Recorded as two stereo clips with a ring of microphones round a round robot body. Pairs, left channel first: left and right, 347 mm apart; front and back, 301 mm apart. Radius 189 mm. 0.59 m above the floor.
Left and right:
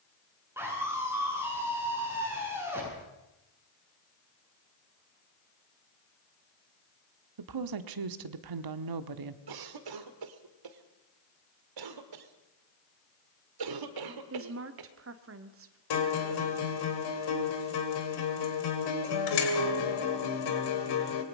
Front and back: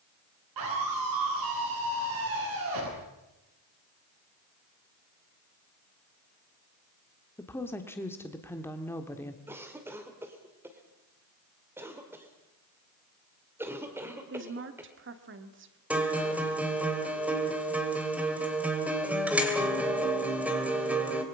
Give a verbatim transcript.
Suppose I choose to depend on nobody. His marked preference.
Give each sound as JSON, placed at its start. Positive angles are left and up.
{"t": 0.6, "sound": "a scream", "azimuth_deg": -175, "distance_m": 9.5}
{"t": 7.4, "sound": "a woman speaking", "azimuth_deg": -80, "distance_m": 1.4}
{"t": 9.5, "sound": "a cough", "azimuth_deg": -95, "distance_m": 2.0}
{"t": 14.3, "sound": "a woman speaking", "azimuth_deg": -135, "distance_m": 1.5}
{"t": 15.9, "sound": "a guitar", "azimuth_deg": 95, "distance_m": 3.0}